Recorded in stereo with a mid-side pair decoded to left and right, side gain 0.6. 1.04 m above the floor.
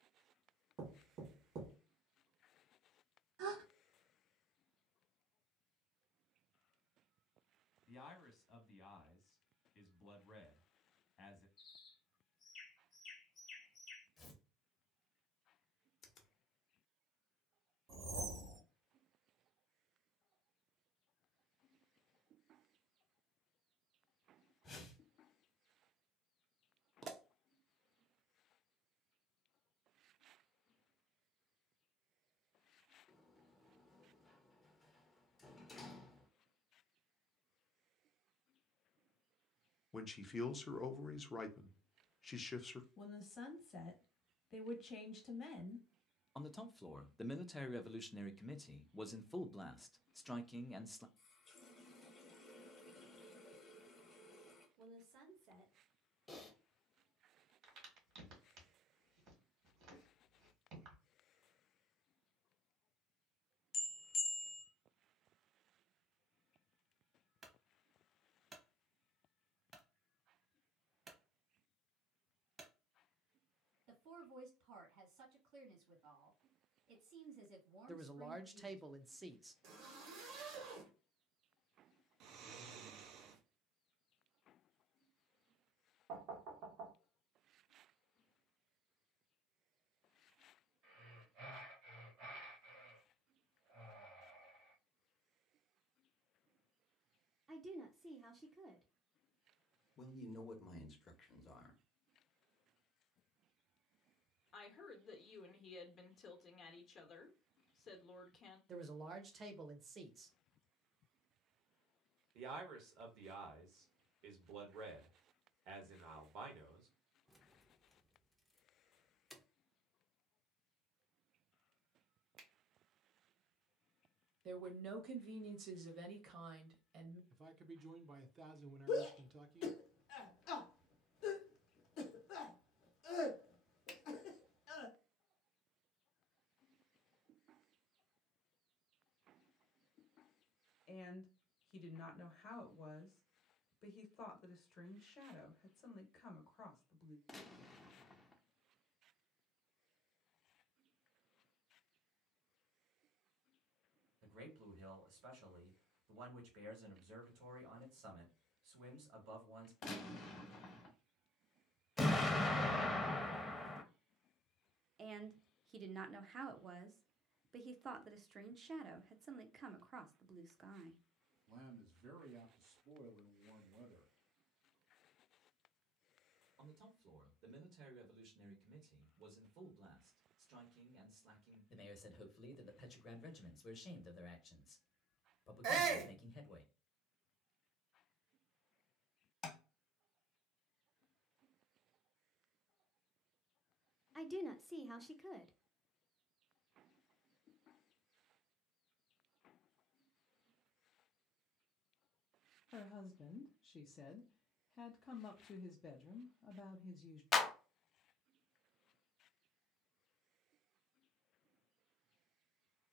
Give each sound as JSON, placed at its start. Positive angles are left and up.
{"t": 0.8, "sound": "knocking", "azimuth_deg": -50, "distance_m": 1.2}
{"t": 3.4, "sound": "a gasp", "azimuth_deg": -70, "distance_m": 0.8}
{"t": 7.9, "sound": "a man speaking", "azimuth_deg": 45, "distance_m": 1.3}
{"t": 11.6, "sound": "a bird", "azimuth_deg": 40, "distance_m": 1.0}
{"t": 14.2, "sound": "tearing paper", "azimuth_deg": 35, "distance_m": 0.9}
{"t": 16.0, "sound": "a finger snap", "azimuth_deg": 55, "distance_m": 0.9}
{"t": 17.9, "sound": "a whoosh", "azimuth_deg": -70, "distance_m": 1.3}
{"t": 24.6, "sound": "a whoosh", "azimuth_deg": 35, "distance_m": 1.1}
{"t": 27.0, "sound": "a pop", "azimuth_deg": -40, "distance_m": 0.7}
{"t": 33.1, "sound": "a sliding door", "azimuth_deg": 20, "distance_m": 0.7}
{"t": 39.9, "sound": "a man speaking", "azimuth_deg": 25, "distance_m": 0.6}
{"t": 43.0, "sound": "a woman speaking", "azimuth_deg": 45, "distance_m": 1.2}
{"t": 46.4, "sound": "a man speaking", "azimuth_deg": 10, "distance_m": 0.6}
{"t": 51.2, "sound": "a running tap", "azimuth_deg": 35, "distance_m": 1.0}
{"t": 54.8, "sound": "a woman speaking", "azimuth_deg": -65, "distance_m": 1.2}
{"t": 56.3, "sound": "typing on a keyboard", "azimuth_deg": 15, "distance_m": 0.8}
{"t": 57.6, "sound": "a crack", "azimuth_deg": -65, "distance_m": 1.4}
{"t": 63.7, "sound": "a bell", "azimuth_deg": 50, "distance_m": 1.1}
{"t": 67.4, "sound": "a clunk", "azimuth_deg": -25, "distance_m": 0.9}
{"t": 73.9, "sound": "a woman speaking", "azimuth_deg": -65, "distance_m": 1.6}
{"t": 77.9, "sound": "a man speaking", "azimuth_deg": -15, "distance_m": 0.5}
{"t": 79.6, "sound": "a zipper", "azimuth_deg": -70, "distance_m": 1.3}
{"t": 82.2, "sound": "snoring", "azimuth_deg": -65, "distance_m": 0.5}
{"t": 86.1, "sound": "knocking", "azimuth_deg": -70, "distance_m": 1.0}
{"t": 90.8, "sound": "breathing", "azimuth_deg": -70, "distance_m": 1.4}
{"t": 97.5, "sound": "a woman speaking", "azimuth_deg": -20, "distance_m": 0.6}
{"t": 100.0, "sound": "a man speaking", "azimuth_deg": 40, "distance_m": 0.9}
{"t": 104.5, "sound": "a woman speaking", "azimuth_deg": 50, "distance_m": 0.9}
{"t": 108.7, "sound": "a man speaking", "azimuth_deg": -40, "distance_m": 0.8}
{"t": 112.3, "sound": "a man speaking", "azimuth_deg": -65, "distance_m": 1.1}
{"t": 117.3, "sound": "keys jangling", "azimuth_deg": 5, "distance_m": 0.6}
{"t": 122.4, "sound": "a finger snap", "azimuth_deg": -55, "distance_m": 0.9}
{"t": 124.5, "sound": "a woman speaking", "azimuth_deg": -50, "distance_m": 1.1}
{"t": 127.3, "sound": "a man speaking", "azimuth_deg": -35, "distance_m": 0.7}
{"t": 128.9, "sound": "a shout", "azimuth_deg": 60, "distance_m": 0.9}
{"t": 133.9, "sound": "a finger snap", "azimuth_deg": 35, "distance_m": 0.9}
{"t": 140.9, "sound": "a woman speaking", "azimuth_deg": 50, "distance_m": 1.1}
{"t": 147.3, "sound": "a gunshot", "azimuth_deg": 15, "distance_m": 0.6}
{"t": 154.2, "sound": "a man speaking", "azimuth_deg": -65, "distance_m": 1.4}
{"t": 159.8, "sound": "a gunshot", "azimuth_deg": 55, "distance_m": 1.1}
{"t": 162.0, "sound": "an explosion", "azimuth_deg": 10, "distance_m": 0.8}
{"t": 165.0, "sound": "a woman speaking", "azimuth_deg": -40, "distance_m": 0.7}
{"t": 171.5, "sound": "a man speaking", "azimuth_deg": -65, "distance_m": 1.6}
{"t": 176.6, "sound": "a man speaking", "azimuth_deg": -65, "distance_m": 1.2}
{"t": 181.7, "sound": "a man speaking", "azimuth_deg": 45, "distance_m": 1.0}
{"t": 185.6, "sound": "a shout", "azimuth_deg": -65, "distance_m": 1.3}
{"t": 189.4, "sound": "tapping", "azimuth_deg": 45, "distance_m": 1.2}
{"t": 194.2, "sound": "a woman speaking", "azimuth_deg": 0, "distance_m": 0.6}
{"t": 202.7, "sound": "a woman speaking", "azimuth_deg": 35, "distance_m": 0.6}
{"t": 207.3, "sound": "a clap", "azimuth_deg": 35, "distance_m": 0.6}